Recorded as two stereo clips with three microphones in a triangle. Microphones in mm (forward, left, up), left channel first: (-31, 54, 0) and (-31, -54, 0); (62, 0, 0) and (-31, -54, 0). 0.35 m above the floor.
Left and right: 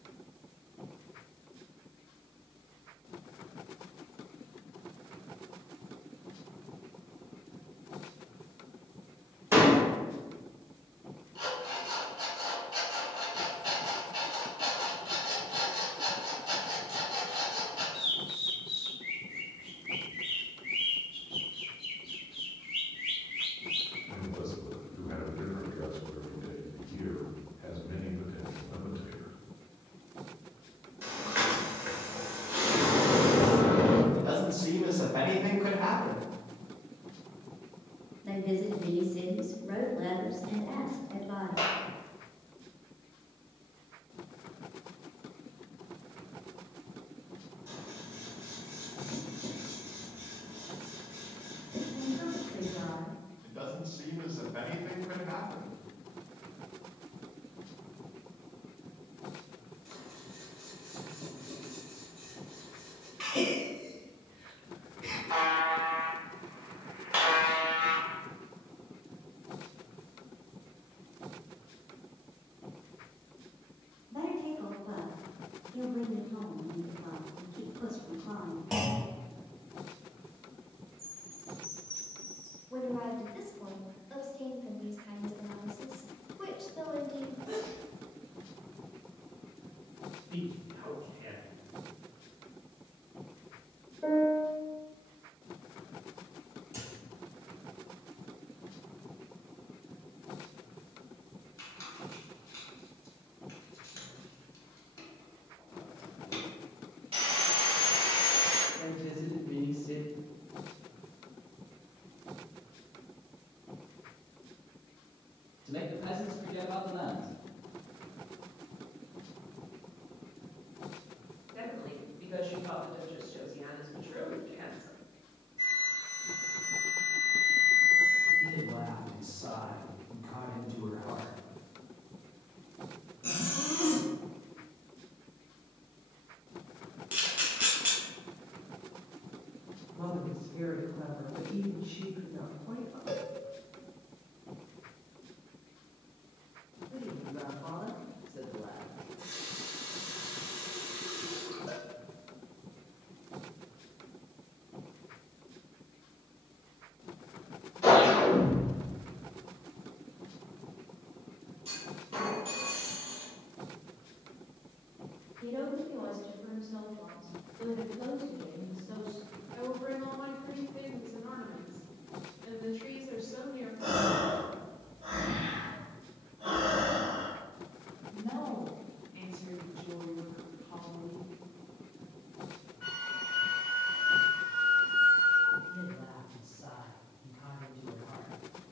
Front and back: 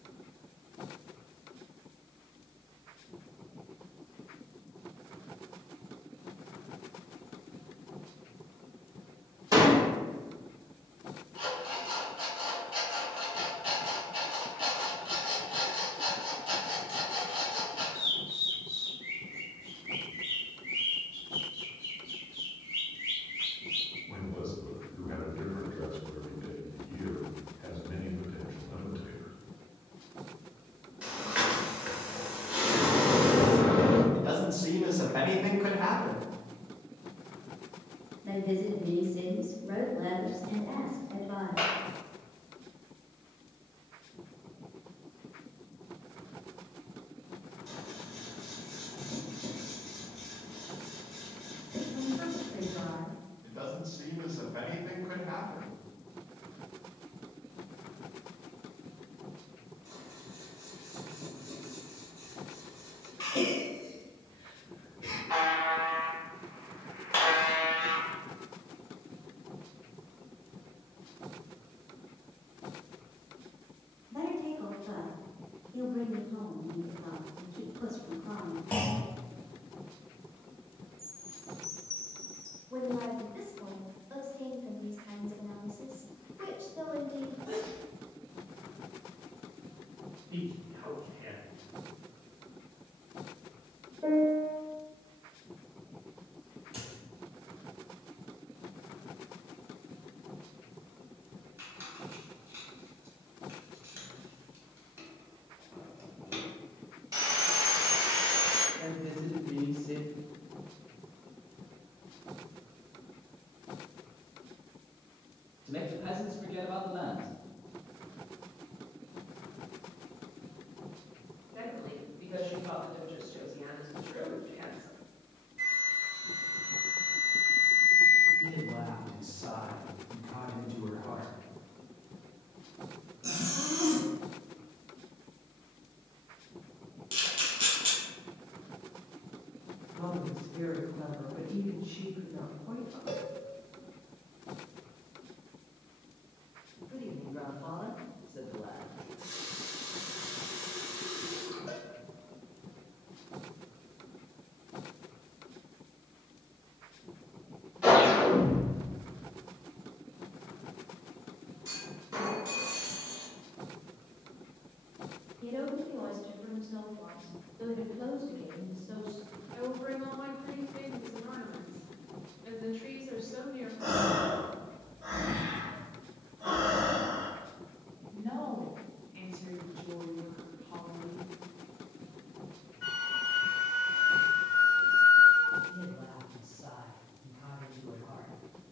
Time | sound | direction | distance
9.5 | a door slam | 140° right | 0.6 m
11.3 | an alarm clock | 135° right | 1.6 m
17.9 | a bird | 175° right | 1.3 m
24.1 | a man speaking | 100° left | 1.1 m
31.0 | breathing | 95° right | 0.7 m
32.6 | a microwave | 80° left | 0.6 m
34.1 | a man speaking | 110° right | 1.8 m
38.2 | a woman speaking | straight behind | 0.9 m
41.6 | a clap | 135° left | 1.2 m
47.7 | scissors | 55° right | 0.8 m
51.9 | a woman speaking | 135° left | 1.7 m
53.4 | a man speaking | 155° right | 1.0 m
59.9 | scissors | 175° left | 1.1 m
63.2 | a gasp | straight ahead | 0.8 m
65.3 | a buzzer | 115° right | 1.1 m
67.1 | a clap | 25° right | 0.8 m
74.1 | a woman speaking | 110° right | 1.2 m
78.7 | a clunk | 10° right | 0.5 m
81.0 | a chime | 90° right | 0.9 m
82.7 | a woman speaking | straight behind | 0.9 m
87.5 | a sneeze | 115° right | 1.0 m
90.3 | a man speaking | 120° right | 1.7 m
94.0 | a piano | 175° right | 0.8 m
96.7 | a dropped coin | 155° right | 1.9 m
101.6 | a squeak | 150° left | 0.8 m
107.1 | sawing | 100° right | 0.7 m
108.8 | a woman speaking | 110° left | 0.9 m
115.7 | a man speaking | 85° right | 1.4 m
121.5 | a woman speaking | straight behind | 1.5 m
125.6 | a flute | 80° right | 1.3 m
128.4 | a man speaking | 135° right | 1.6 m
133.2 | a zipper | 160° left | 0.6 m
137.1 | a camera shutter | 160° right | 0.7 m
139.9 | a woman speaking | 100° right | 1.3 m
143.1 | a cowbell | 10° left | 0.7 m
146.9 | a man speaking | 35° right | 0.9 m
149.0 | a running tap | 165° left | 1.4 m
151.7 | a cowbell | 145° left | 0.7 m
157.8 | a whoosh | 135° left | 1.3 m
161.7 | a clunk | 95° right | 1.5 m
165.4 | a woman speaking | 105° right | 1.1 m
169.5 | a woman speaking | 90° left | 1.0 m
173.8 | a gasp | 95° right | 1.0 m
178.1 | a woman speaking | 145° left | 1.9 m
182.8 | a flute | 135° left | 1.2 m
185.7 | a man speaking | 175° right | 2.0 m